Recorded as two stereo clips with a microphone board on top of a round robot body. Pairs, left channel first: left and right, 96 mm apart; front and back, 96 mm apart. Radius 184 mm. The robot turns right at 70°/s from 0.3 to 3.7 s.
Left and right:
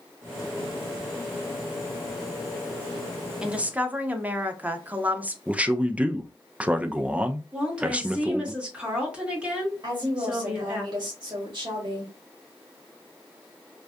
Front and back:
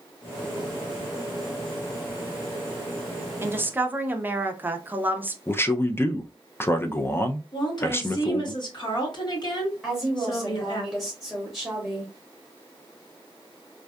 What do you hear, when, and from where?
3.4 s a woman speaking: 160° right, 0.7 m; by 5.4 s 140° right, 0.7 m
5.5 s a man speaking: 25° right, 0.6 m
7.5 s a woman speaking: 15° right, 1.4 m
9.8 s a woman speaking: 85° right, 1.3 m